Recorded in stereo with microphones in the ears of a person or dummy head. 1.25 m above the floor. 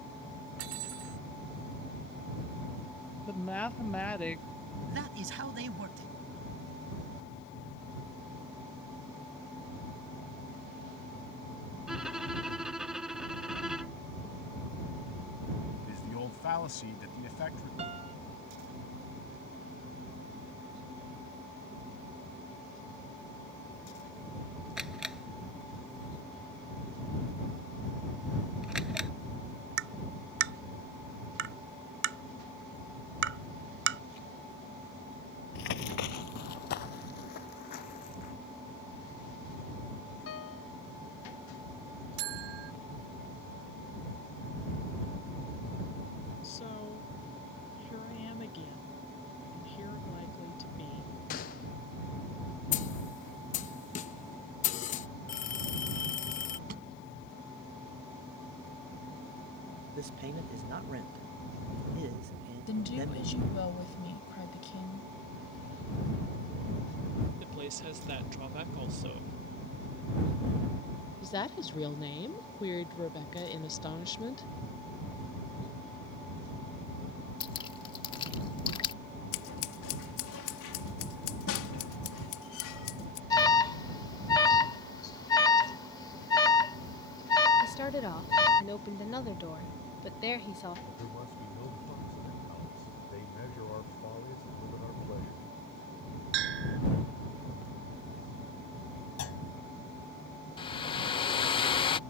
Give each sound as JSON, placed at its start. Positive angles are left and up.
{"t": 0.6, "sound": "cutlery clinking", "side_deg": -75}
{"t": 3.3, "sound": "a woman speaking", "side_deg": 5}
{"t": 4.9, "sound": "a man speaking", "side_deg": -80}
{"t": 11.9, "sound": "a violin", "side_deg": -10}
{"t": 15.8, "sound": "a man speaking", "side_deg": 75}
{"t": 17.8, "sound": "a piano", "side_deg": -45}
{"t": 24.8, "sound": "a camera shutter", "side_deg": -10}
{"t": 29.8, "sound": "tapping", "side_deg": -75}
{"t": 35.5, "sound": "running footsteps", "side_deg": 50}
{"t": 40.3, "sound": "a piano", "side_deg": 75}
{"t": 42.2, "sound": "a buzzer", "side_deg": -75}
{"t": 46.4, "sound": "a woman speaking", "side_deg": 35}
{"t": 51.3, "sound": "a gunshot", "side_deg": 45}
{"t": 52.7, "sound": "a snare drum", "side_deg": 35}
{"t": 55.3, "sound": "a phone ringing", "side_deg": 40}
{"t": 56.7, "sound": "a thud", "side_deg": -55}
{"t": 59.9, "sound": "a man speaking", "side_deg": -60}
{"t": 62.7, "sound": "a woman speaking", "side_deg": 65}
{"t": 67.4, "sound": "a woman speaking", "side_deg": -50}
{"t": 71.2, "sound": "a woman speaking", "side_deg": 20}
{"t": 77.4, "sound": "dripping", "side_deg": 25}
{"t": 79.3, "sound": "scissors", "side_deg": 80}
{"t": 83.3, "sound": "an alarm", "side_deg": 20}
{"t": 87.6, "sound": "a woman speaking", "side_deg": 15}
{"t": 90.9, "sound": "a man speaking", "side_deg": 55}
{"t": 96.3, "sound": "a bell", "side_deg": -70}
{"t": 99.2, "sound": "a clunk", "side_deg": 80}
{"t": 100.6, "sound": "a hair dryer", "side_deg": 20}